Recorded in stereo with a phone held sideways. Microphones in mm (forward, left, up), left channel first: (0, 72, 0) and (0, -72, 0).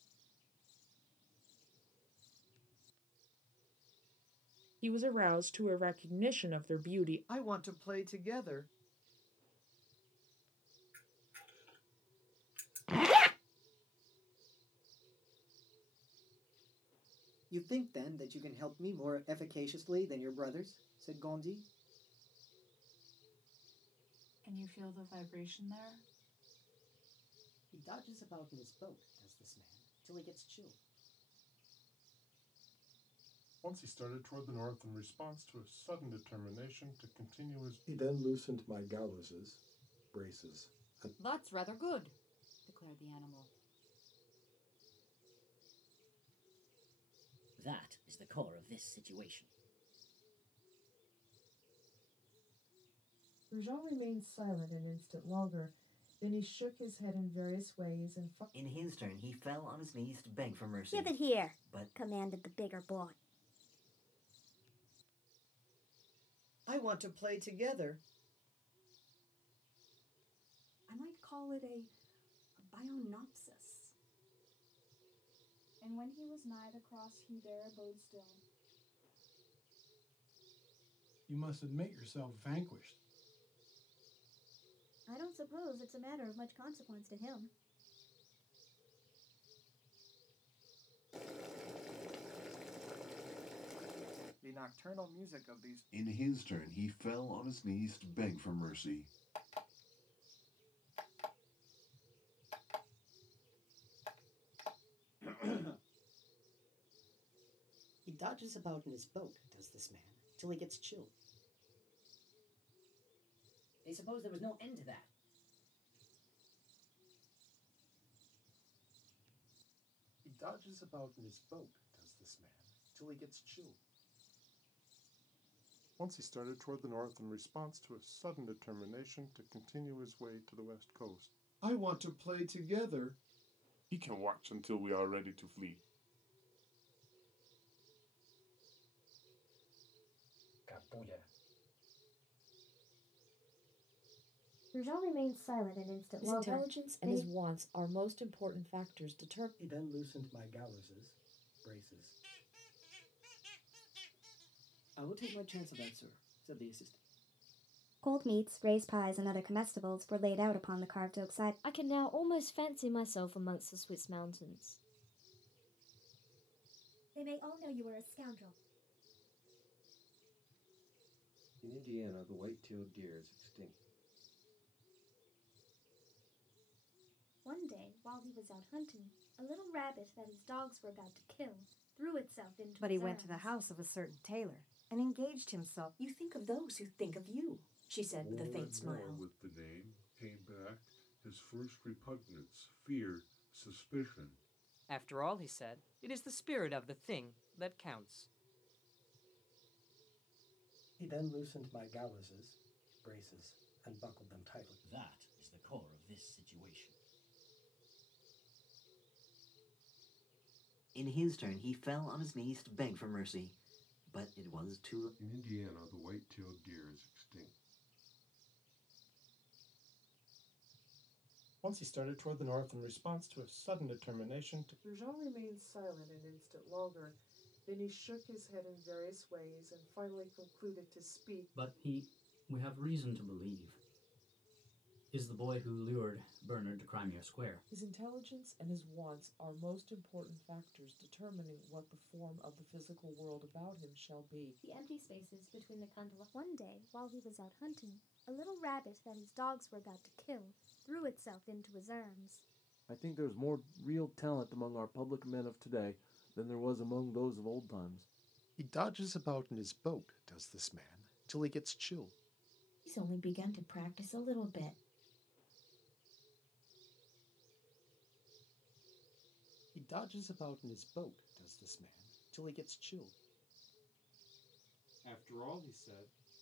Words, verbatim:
He was aroused to a recognition of their beauty. I want to play together. You think, then, that you can help me more efficaciously than your brothers? Said Gondi. Can you feel the vibration there? He dodges about in his boat, does this man, till he gets chilled. Once he started toward the north in response to a sudden determination to continue his... He then loosened my gallowses, braces, and... That's rather good, declared the animal. That is the core of this situation. Roujon remained silent an instant longer. Then he shook his head in various ways and... Fu- in his turn, he fell on his knees to beg for mercy. Give it here, but commanded the bigger boy. I want to play together. I might call it a, a bionopsis. And when he was nigh the cross, he there abode still. You must admit yourself vanquished. I don't suppose it's a matter of much consequence to him. The nocturnal music of these... In his turn, he fell on his knees to beg for mercy. He dodges about in his boat, does this man, till he gets chilled. They suppose there was no end to that. He dodges about in his boat, does this man, till he gets chilled. Once he started toward the north in response to a sudden determination to continue his way to the west coast. I want to play together. He can watch until we are ready to flee. Capullo. Roujon remained silent an instant longer. His intelligence and his wants are most important factors determined. He then loosened my gallowses, braces. I will take my chance of that, sir, said the assistant. Cold meats, raised pies, and other comestibles were laid out upon the carved oak side. I can now almost fancy myself amongst the Swiss mountains. They may all know you are a scoundrel. In Indiana, the white-tailed deer is extinct. One day, while he was out hunting, a little rabbit that his dogs were about to kill threw itself into But he went arms. to the house of a certain tailor and engaged himself. You think of those who think of you, she said with more a faint smile. More with the name came back his first repugnance, fear, suspicion. After all, he said, it is the spirit of the thing that counts. He then loosened my gallowses, braces, and buckled them tightly. That is the core of this situation. In his turn, he fell on his knees to beg for mercy, but it was too... In Indiana, the white-tailed deer is extinct. Once he started toward the north in response to a sudden determination to... Roujon remained silent an instant longer. Then he shook his head in various ways and finally concluded to speak. But he, we have reason to believe, is the boy who lured Bernard to Crimea Square. His intelligence and his wants are most important factors determining what the form of the physical world about him shall be. The empty spaces between the Kandala. One day, while he was out hunting, a little rabbit that his dogs were about to kill threw itself into his arms. I think there's more real talent among our public men of today than there was among those of old times. He dodges about in his boat, does this man, till he gets chilled. He's only begun to practice a little bit. He dodges about in his boat, does this man, till he gets chilled. After all, he said,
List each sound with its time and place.
4.8 s a woman speaking: 70° right (ahead or behind), 0.6 m
7.3 s a man speaking: 10° left (ahead or behind), 1.1 m
10.9 s a camera shutter: 15° right (ahead or behind), 2.5 m
12.9 s a zipper: 5° right (ahead or behind), 0.7 m
17.5 s a man speaking: 25° right (ahead or behind), 1.2 m
24.4 s a woman speaking: 10° right (ahead or behind), 2.5 m
27.7 s a man speaking: 45° left (ahead or behind), 1.1 m
33.6 s a man speaking: 15° right (ahead or behind), 3 m
37.9 s a man speaking: 25° right (ahead or behind), 1.3 m
41.2 s a woman speaking: 45° left (ahead or behind), 1.1 m
47.6 s a man speaking: 80° right, 0.7 m
53.5 s a woman speaking: 40° right (ahead or behind), 3.5 m
58.5 s a man speaking: 15° right (ahead or behind), 2.5 m
60.9 s a woman speaking: 15° left (ahead or behind), 0.7 m
66.7 s a man speaking: 65° right (ahead or behind), 1.2 m
70.9 s a woman speaking: 20° right (ahead or behind), 2.5 m
75.8 s a woman speaking: 5° right (ahead or behind), 2.5 m
81.3 s a man speaking: centre (ahead or behind), 2 m
85.1 s a woman speaking: 20° right (ahead or behind), 1.2 m
91.1 s boiling: 5° right (ahead or behind), 1.0 m
94.4 s a man speaking: 15° right (ahead or behind), 1.3 m
95.9 s a man speaking: 85° left, 1.5 m
99.3 s an alarm clock: 55° left (ahead or behind), 1.7 m
105.2 s a cough: 20° left (ahead or behind), 1.7 m
108.1 s a man speaking: 55° right (ahead or behind), 1.1 m
113.8 s a man speaking: 75° left (ahead or behind), 2 m
120.2 s a man speaking: 20° right (ahead or behind), 3 m
126.0 s a man speaking: 25° right (ahead or behind), 0.7 m
131.6 s a man speaking: 50° right (ahead or behind), 1.1 m
133.9 s a man speaking: 45° right (ahead or behind), 0.8 m
140.7 s a man speaking: 25° left (ahead or behind), 2.5 m
144.7 s a woman speaking: 20° left (ahead or behind), 1.0 m
146.2 s a woman speaking: 55° right (ahead or behind), 1.0 m
149.6 s a man speaking: 10° right (ahead or behind), 3 m
152.2 s a squeak: centre (ahead or behind), 1.7 m
155.0 s a man speaking: 60° left (ahead or behind), 1.6 m
158.0 s a woman speaking: 30° right (ahead or behind), 0.5 m
161.6 s a woman speaking: 45° left (ahead or behind), 0.6 m
167.2 s a woman speaking: 85° right, 1.2 m
171.6 s a man speaking: 45° right (ahead or behind), 2.5 m
177.4 s a woman speaking: 10° right (ahead or behind), 3 m
182.8 s a woman speaking: 10° right (ahead or behind), 0.9 m
186.0 s a woman speaking: 5° right (ahead or behind), 2.5 m
188.2 s a man speaking: 10° left (ahead or behind), 3 m
194.9 s a man speaking: 5° left (ahead or behind), 0.5 m
201.0 s a man speaking: 15° left (ahead or behind), 3 m
204.8 s a man speaking: 65° right (ahead or behind), 1.5 m
210.9 s a man speaking: 5° left (ahead or behind), 1.9 m
215.2 s a man speaking: 10° right (ahead or behind), 2.5 m
221.6 s a man speaking: 50° right (ahead or behind), 1.7 m
224.8 s a woman speaking: 25° right (ahead or behind), 2.5 m
231.6 s a man speaking: 40° right (ahead or behind), 3 m
237.7 s a woman speaking: 50° right (ahead or behind), 1.2 m
244.6 s a woman speaking: 45° left (ahead or behind), 1.4 m
246.3 s a woman speaking: 20° left (ahead or behind), 0.9 m
252.9 s a man speaking: 25° left (ahead or behind), 0.5 m
258.6 s a man speaking: centre (ahead or behind), 0.5 m
262.9 s a woman speaking: 55° left (ahead or behind), 1.5 m
269.8 s a man speaking: 50° left (ahead or behind), 0.7 m
275.0 s a man speaking: 75° left (ahead or behind), 2.5 m